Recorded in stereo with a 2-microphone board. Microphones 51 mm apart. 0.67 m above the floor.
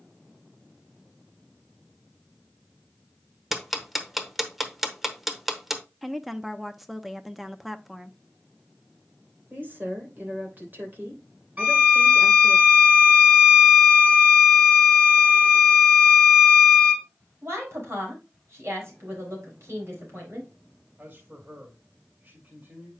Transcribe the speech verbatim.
Henry Dunbar walked slowly up and down the platform. "Please, sir," interrupted Turkey. "I don't think after..." "Why, Papa?" she asked with a look of keen disappointment. As for her, she continued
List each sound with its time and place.
3.5 s ticking: 5° right (ahead or behind), 0.9 m
6.0 s a woman speaking: 5° right (ahead or behind), 0.6 m
9.5 s a woman speaking: 45° right (ahead or behind), 3 m
11.6 s a violin: 35° right (ahead or behind), 1.1 m
17.4 s a woman speaking: 65° right (ahead or behind), 4 m
21.0 s a man speaking: 45° right (ahead or behind), 2 m